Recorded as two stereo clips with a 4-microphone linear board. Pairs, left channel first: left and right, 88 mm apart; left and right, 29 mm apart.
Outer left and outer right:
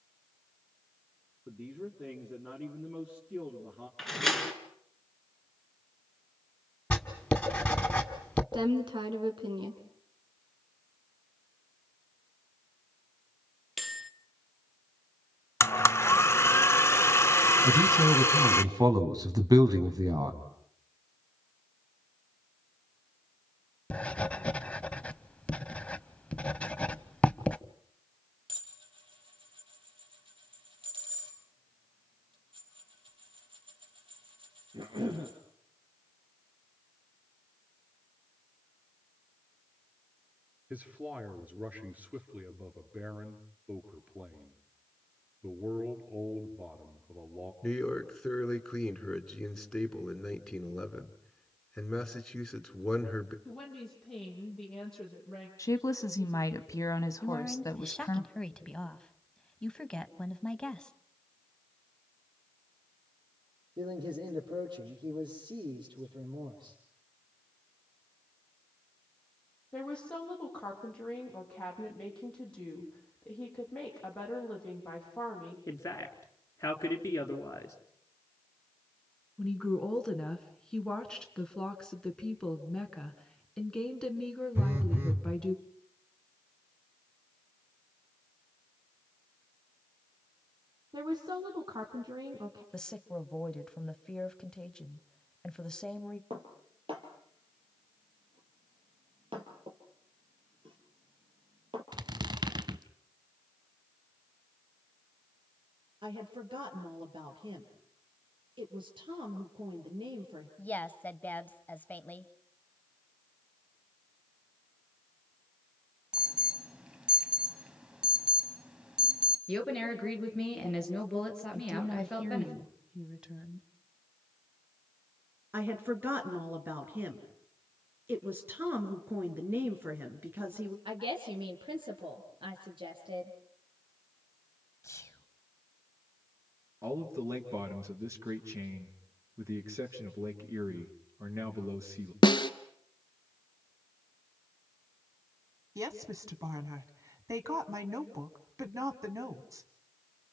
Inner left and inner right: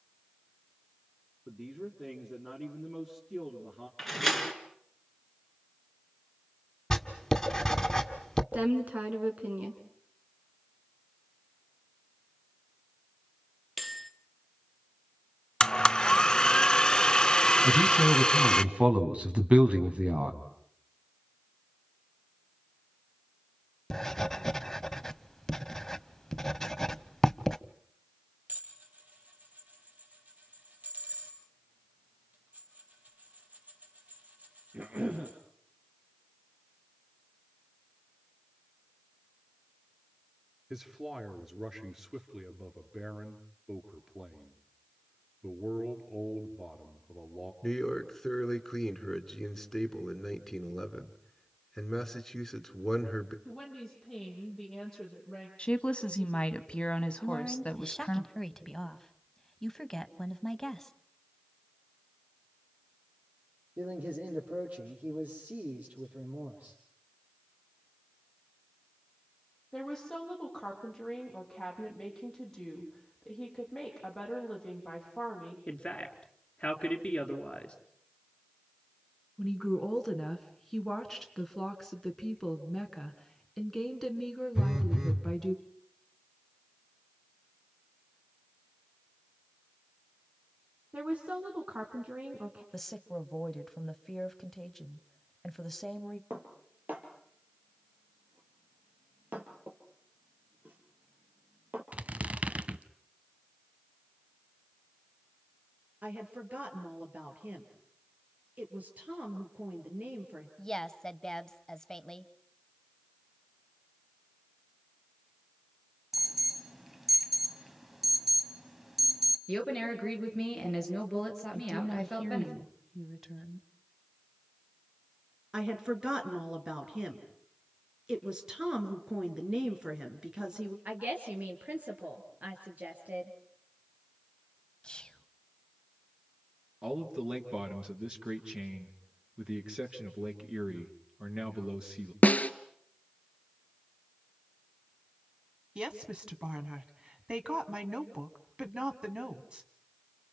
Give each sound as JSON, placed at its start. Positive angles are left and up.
{"t": 1.5, "sound": "a man speaking", "side_deg": -10, "distance_m": 3.0}
{"t": 4.0, "sound": "a door slam", "side_deg": 5, "distance_m": 2.5}
{"t": 6.9, "sound": "writing", "side_deg": 15, "distance_m": 2.0}
{"t": 8.5, "sound": "a woman speaking", "side_deg": -65, "distance_m": 3.5}
{"t": 13.8, "sound": "a bell", "side_deg": 0, "distance_m": 1.0}
{"t": 15.6, "sound": "a blender", "side_deg": 30, "distance_m": 0.6}
{"t": 17.6, "sound": "a man speaking", "side_deg": -45, "distance_m": 2.0}
{"t": 23.9, "sound": "writing", "side_deg": 15, "distance_m": 0.6}
{"t": 28.5, "sound": "dishes clattering", "side_deg": -75, "distance_m": 4.5}
{"t": 34.7, "sound": "a cough", "side_deg": -60, "distance_m": 3.0}
{"t": 40.7, "sound": "a man speaking", "side_deg": -15, "distance_m": 3.5}
{"t": 47.6, "sound": "a man speaking", "side_deg": 5, "distance_m": 2.0}
{"t": 53.5, "sound": "a woman speaking", "side_deg": 5, "distance_m": 8.5}
{"t": 55.6, "sound": "a woman speaking", "side_deg": 40, "distance_m": 1.3}
{"t": 57.2, "sound": "a woman speaking", "side_deg": 10, "distance_m": 1.4}
{"t": 63.8, "sound": "a man speaking", "side_deg": -65, "distance_m": 5.5}
{"t": 69.7, "sound": "a woman speaking", "side_deg": 10, "distance_m": 9.0}
{"t": 75.7, "sound": "a man speaking", "side_deg": 35, "distance_m": 3.5}
{"t": 79.4, "sound": "a woman speaking", "side_deg": 5, "distance_m": 3.0}
{"t": 84.5, "sound": "a phone buzzing", "side_deg": -25, "distance_m": 2.0}
{"t": 90.9, "sound": "a woman speaking", "side_deg": -50, "distance_m": 2.5}
{"t": 92.7, "sound": "a woman speaking", "side_deg": 10, "distance_m": 1.2}
{"t": 96.3, "sound": "dishes clattering", "side_deg": -80, "distance_m": 4.0}
{"t": 101.9, "sound": "a squeak", "side_deg": -55, "distance_m": 0.8}
{"t": 106.0, "sound": "a woman speaking", "side_deg": -65, "distance_m": 5.0}
{"t": 110.6, "sound": "a woman speaking", "side_deg": 20, "distance_m": 1.0}
{"t": 116.1, "sound": "an alarm", "side_deg": -10, "distance_m": 0.9}
{"t": 119.5, "sound": "a woman speaking", "side_deg": 5, "distance_m": 4.5}
{"t": 121.5, "sound": "a woman speaking", "side_deg": -10, "distance_m": 1.6}
{"t": 125.5, "sound": "a woman speaking", "side_deg": -25, "distance_m": 3.0}
{"t": 130.8, "sound": "a woman speaking", "side_deg": -70, "distance_m": 4.5}
{"t": 134.8, "sound": "whispering", "side_deg": 35, "distance_m": 1.0}
{"t": 136.8, "sound": "a man speaking", "side_deg": -35, "distance_m": 3.5}
{"t": 142.2, "sound": "a snare drum", "side_deg": 60, "distance_m": 0.8}
{"t": 145.8, "sound": "a woman speaking", "side_deg": -40, "distance_m": 2.5}